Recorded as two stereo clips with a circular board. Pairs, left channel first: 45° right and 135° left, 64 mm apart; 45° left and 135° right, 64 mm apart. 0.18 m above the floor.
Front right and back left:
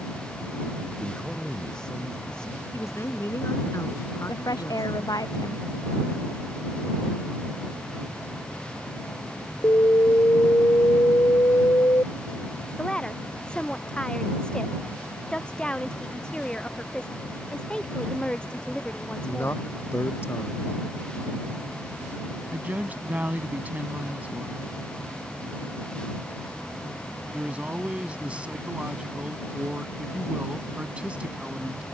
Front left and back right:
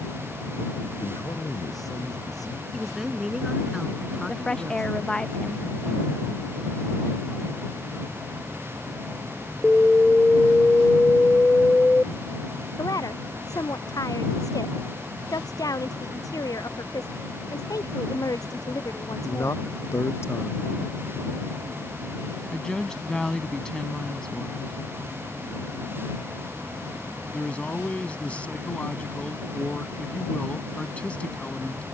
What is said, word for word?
He was then leaning on his elbow, The talking fresh air slowly. revived him. The ladder, somewhat tired and stiff, ducks down into the interior of her prison, and thankfully emerged into liberty once more. Not the third time. I judged the valley to be ten miles wide. There is always this psychological, or, if you will, artistic element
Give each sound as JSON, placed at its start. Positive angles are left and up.
{"t": 1.0, "sound": "a man speaking", "azimuth_deg": 35}
{"t": 2.7, "sound": "a woman speaking", "azimuth_deg": -55}
{"t": 4.3, "sound": "a woman speaking", "azimuth_deg": -30}
{"t": 9.6, "sound": "an alarm", "azimuth_deg": -30}
{"t": 12.8, "sound": "a woman speaking", "azimuth_deg": 30}
{"t": 19.2, "sound": "a man speaking", "azimuth_deg": 5}
{"t": 22.5, "sound": "a woman speaking", "azimuth_deg": 110}
{"t": 27.3, "sound": "a man speaking", "azimuth_deg": 90}